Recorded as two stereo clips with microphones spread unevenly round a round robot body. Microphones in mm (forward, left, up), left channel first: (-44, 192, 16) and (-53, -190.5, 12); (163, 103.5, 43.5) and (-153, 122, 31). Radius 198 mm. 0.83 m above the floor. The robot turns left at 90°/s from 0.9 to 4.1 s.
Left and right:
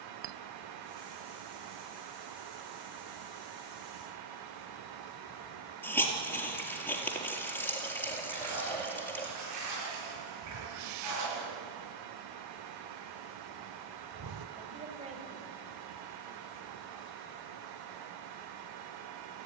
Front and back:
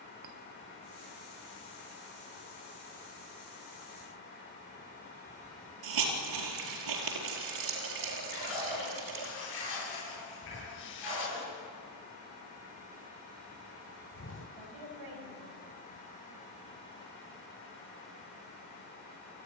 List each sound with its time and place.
0.2 s a clink: 135° right, 0.5 m
5.8 s a hiss: 175° left, 4 m
8.3 s a splash: 40° right, 8 m
10.4 s a whoosh: 55° right, 0.8 m
14.6 s a woman speaking: 165° right, 5 m